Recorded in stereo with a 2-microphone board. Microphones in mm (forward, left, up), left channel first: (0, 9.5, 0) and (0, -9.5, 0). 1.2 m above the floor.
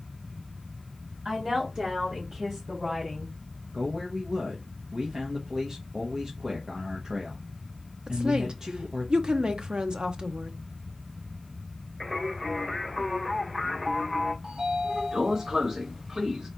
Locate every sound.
1.2 s a woman speaking: 35° right (ahead or behind), 3.5 m; by 3.3 s 25° left (ahead or behind), 1.0 m
3.7 s a man speaking: 20° right (ahead or behind), 0.9 m
8.1 s a woman speaking: 60° right (ahead or behind), 0.7 m
12.0 s singing: 5° left (ahead or behind), 2 m
14.4 s a sliding door: 20° right (ahead or behind), 1.1 m